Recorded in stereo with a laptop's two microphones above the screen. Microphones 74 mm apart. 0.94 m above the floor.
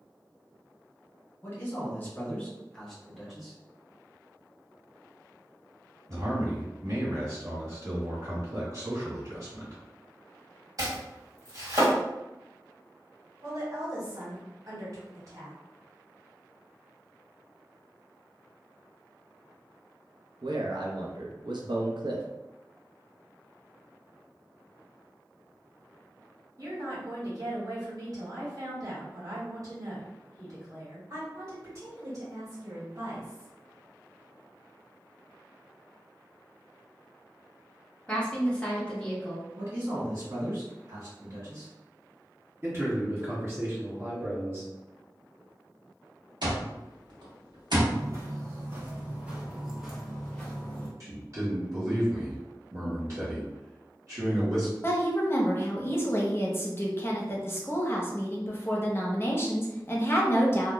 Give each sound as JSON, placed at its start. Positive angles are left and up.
{"t": 1.4, "sound": "a man speaking", "side_deg": 30, "distance_m": 0.9}
{"t": 6.1, "sound": "a man speaking", "side_deg": -50, "distance_m": 1.6}
{"t": 10.8, "sound": "chopping", "side_deg": -50, "distance_m": 1.5}
{"t": 13.4, "sound": "a woman speaking", "side_deg": -45, "distance_m": 1.5}
{"t": 20.4, "sound": "a man speaking", "side_deg": -70, "distance_m": 0.6}
{"t": 26.6, "sound": "a woman speaking", "side_deg": -50, "distance_m": 1.5}
{"t": 31.1, "sound": "a woman speaking", "side_deg": -45, "distance_m": 1.4}
{"t": 38.1, "sound": "a woman speaking", "side_deg": 15, "distance_m": 0.5}
{"t": 39.6, "sound": "a man speaking", "side_deg": -40, "distance_m": 1.5}
{"t": 42.6, "sound": "a man speaking", "side_deg": -35, "distance_m": 1.4}
{"t": 46.4, "sound": "an alarm clock", "side_deg": -70, "distance_m": 0.9}
{"t": 47.9, "sound": "footsteps", "side_deg": -45, "distance_m": 1.3}
{"t": 51.0, "sound": "a man speaking", "side_deg": -45, "distance_m": 0.8}
{"t": 54.8, "sound": "a woman speaking", "side_deg": 30, "distance_m": 0.7}